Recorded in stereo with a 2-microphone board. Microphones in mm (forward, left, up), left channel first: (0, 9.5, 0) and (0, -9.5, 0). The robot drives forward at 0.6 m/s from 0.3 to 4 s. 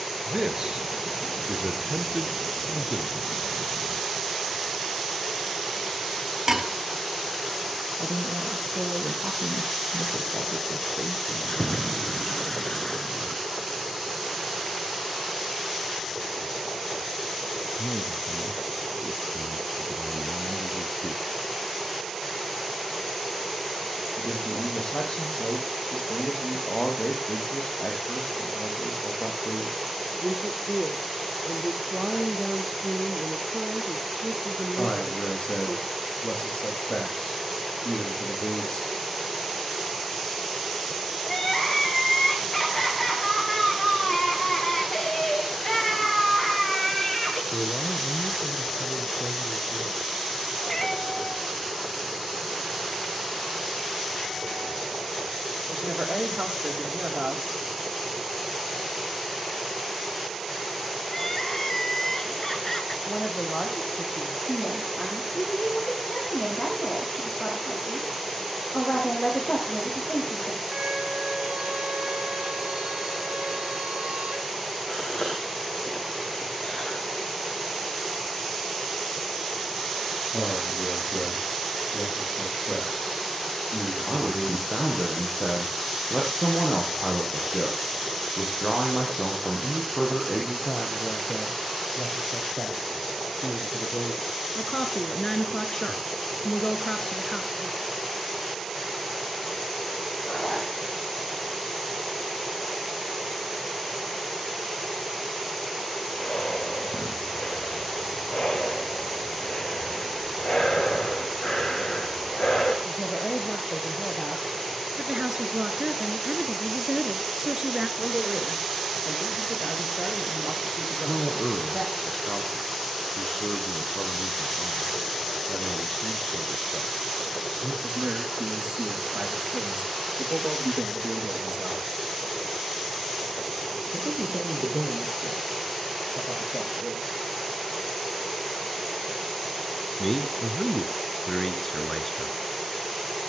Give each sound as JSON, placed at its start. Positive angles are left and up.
{"t": 0.3, "sound": "a man speaking", "side_deg": -30, "distance_m": 2.0}
{"t": 6.5, "sound": "dishes clattering", "side_deg": -25, "distance_m": 1.5}
{"t": 8.0, "sound": "a woman speaking", "side_deg": -50, "distance_m": 3.0}
{"t": 11.3, "sound": "keys jangling", "side_deg": 20, "distance_m": 0.8}
{"t": 17.8, "sound": "a man speaking", "side_deg": 0, "distance_m": 1.5}
{"t": 24.2, "sound": "a man speaking", "side_deg": 40, "distance_m": 5.5}
{"t": 30.2, "sound": "a woman speaking", "side_deg": -10, "distance_m": 2.5}
{"t": 34.8, "sound": "a man speaking", "side_deg": 70, "distance_m": 6.5}
{"t": 41.2, "sound": "crying", "side_deg": 25, "distance_m": 6.5}
{"t": 47.5, "sound": "a man speaking", "side_deg": 55, "distance_m": 3.0}
{"t": 50.6, "sound": "a cat meowing", "side_deg": 25, "distance_m": 1.4}
{"t": 55.7, "sound": "a woman speaking", "side_deg": -65, "distance_m": 5.5}
{"t": 61.1, "sound": "crying", "side_deg": 20, "distance_m": 1.7}
{"t": 63.0, "sound": "a woman speaking", "side_deg": 70, "distance_m": 4.5}
{"t": 64.5, "sound": "a woman speaking", "side_deg": 55, "distance_m": 8.5}
{"t": 70.7, "sound": "a violin", "side_deg": -70, "distance_m": 4.0}
{"t": 74.9, "sound": "a gasp", "side_deg": 40, "distance_m": 9.0}
{"t": 80.3, "sound": "a man speaking", "side_deg": 70, "distance_m": 9.0}
{"t": 84.1, "sound": "a man speaking", "side_deg": 20, "distance_m": 4.5}
{"t": 90.7, "sound": "a man speaking", "side_deg": 60, "distance_m": 3.5}
{"t": 94.5, "sound": "a woman speaking", "side_deg": 30, "distance_m": 1.6}
{"t": 100.2, "sound": "a zipper", "side_deg": 65, "distance_m": 7.5}
{"t": 106.1, "sound": "breathing", "side_deg": 55, "distance_m": 4.5}
{"t": 112.8, "sound": "a woman speaking", "side_deg": 60, "distance_m": 3.0}
{"t": 115.0, "sound": "a woman speaking", "side_deg": -35, "distance_m": 1.6}
{"t": 118.0, "sound": "a man speaking", "side_deg": -5, "distance_m": 5.5}
{"t": 121.0, "sound": "a man speaking", "side_deg": 25, "distance_m": 3.5}
{"t": 127.8, "sound": "a man speaking", "side_deg": -80, "distance_m": 7.0}
{"t": 133.9, "sound": "a man speaking", "side_deg": -50, "distance_m": 4.0}
{"t": 140.0, "sound": "a man speaking", "side_deg": 15, "distance_m": 1.5}